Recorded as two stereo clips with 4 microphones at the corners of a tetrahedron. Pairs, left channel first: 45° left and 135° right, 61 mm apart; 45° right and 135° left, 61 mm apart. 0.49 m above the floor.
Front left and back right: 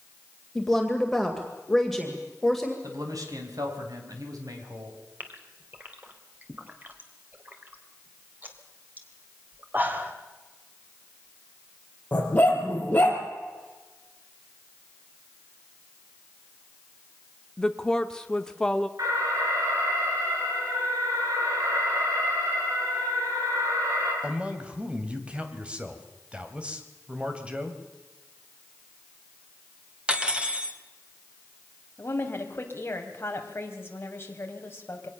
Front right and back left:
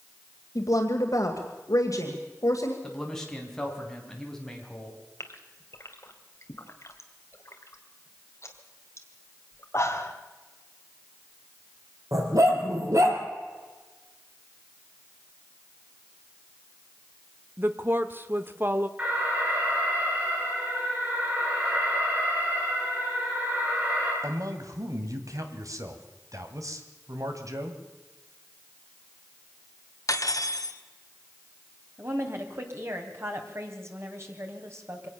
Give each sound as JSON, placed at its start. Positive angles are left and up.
{"t": 0.6, "sound": "a woman speaking", "azimuth_deg": -40, "distance_m": 2.0}
{"t": 2.8, "sound": "a man speaking", "azimuth_deg": -125, "distance_m": 4.5}
{"t": 5.2, "sound": "a gasp", "azimuth_deg": -80, "distance_m": 2.5}
{"t": 12.1, "sound": "a dog barking", "azimuth_deg": 105, "distance_m": 4.0}
{"t": 17.6, "sound": "a woman speaking", "azimuth_deg": 120, "distance_m": 0.9}
{"t": 19.0, "sound": "an alarm", "azimuth_deg": -155, "distance_m": 8.5}
{"t": 24.2, "sound": "a man speaking", "azimuth_deg": 155, "distance_m": 3.0}
{"t": 30.1, "sound": "cutlery clinking", "azimuth_deg": -65, "distance_m": 1.9}
{"t": 32.0, "sound": "a woman speaking", "azimuth_deg": 95, "distance_m": 3.0}